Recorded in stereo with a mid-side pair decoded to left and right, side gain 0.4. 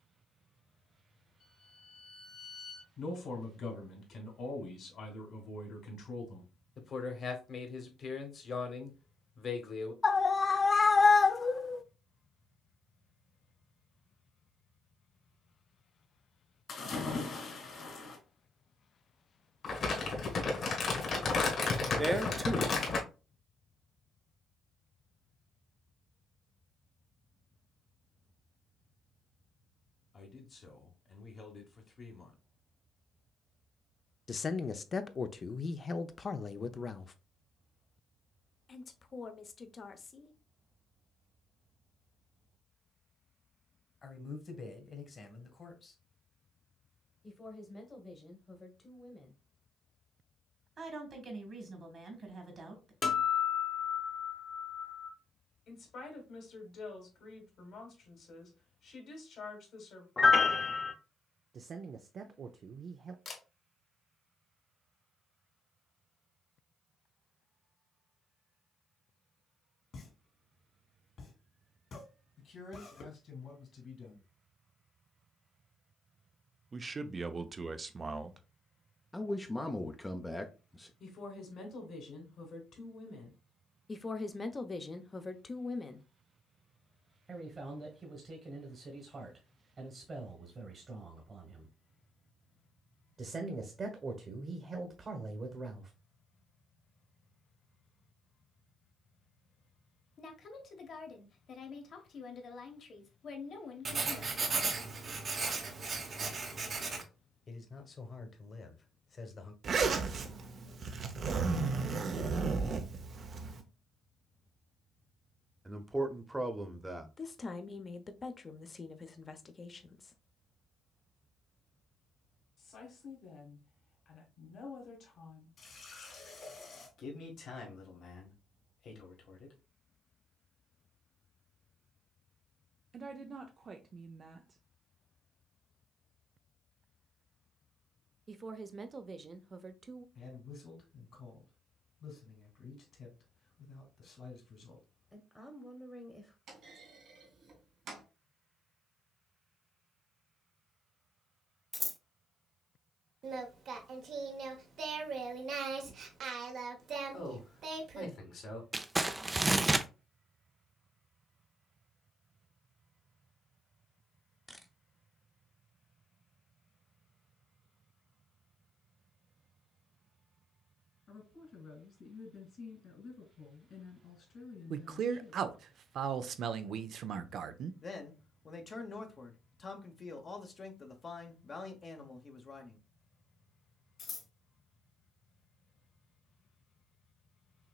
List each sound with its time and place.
1.4 s a violin: 55° left, 2 m
3.0 s a man speaking: 65° left, 2.5 m
6.8 s a man speaking: 50° left, 1.5 m
10.0 s a scream: 35° left, 0.7 m
16.7 s a splash: 55° left, 2.5 m
19.6 s crumpling: 55° left, 1.9 m
22.0 s a man speaking: 20° right, 0.8 m
30.1 s a man speaking: 45° left, 1.3 m
34.3 s a man speaking: 40° left, 0.6 m
38.7 s a woman speaking: 45° left, 0.9 m
44.0 s a man speaking: 40° left, 1.6 m
47.2 s a woman speaking: 25° left, 1.3 m
50.8 s a woman speaking: 55° right, 1.8 m
53.0 s a guitar: 40° left, 1.3 m
55.7 s a woman speaking: 65° left, 2.5 m
60.2 s a piano: 25° left, 0.8 m
61.5 s a man speaking: 60° right, 0.5 m
63.2 s a camera shutter: 50° left, 1.3 m
69.9 s a pop: 55° left, 2.5 m
72.4 s a man speaking: 60° left, 2.5 m
76.7 s a man speaking: 40° right, 0.7 m
79.1 s a man speaking: 10° left, 0.7 m
81.0 s a woman speaking: 65° left, 2.5 m
83.9 s a woman speaking: 25° left, 0.8 m
87.3 s a man speaking: 45° right, 1.4 m
93.2 s a man speaking: 50° right, 1.3 m
100.2 s a woman speaking: 60° left, 1.5 m
103.8 s writing: 55° right, 1.1 m
107.5 s a man speaking: 40° left, 1.4 m
109.6 s a zipper: 60° right, 0.8 m
115.7 s a man speaking: 20° right, 0.9 m
117.2 s a woman speaking: 35° left, 0.9 m
122.6 s a woman speaking: 60° left, 1.8 m
125.6 s a running tap: 55° left, 2.5 m
127.0 s a man speaking: 60° left, 1.8 m
132.9 s a woman speaking: 50° right, 0.6 m
138.3 s a woman speaking: 40° right, 0.8 m
140.2 s a man speaking: 60° left, 2.5 m
145.1 s a woman speaking: 5° left, 1.2 m
146.5 s a clunk: 70° right, 2.5 m
151.7 s scissors: 5° left, 0.7 m
153.2 s singing: 70° right, 1.1 m
157.1 s a man speaking: 65° left, 2 m
158.7 s crumpling: 20° right, 0.5 m
164.5 s a camera shutter: 5° left, 0.9 m
171.1 s a woman speaking: 55° left, 2.5 m
174.7 s a man speaking: 70° right, 0.6 m
177.8 s a man speaking: 40° left, 1.0 m
184.0 s scissors: 55° left, 2.5 m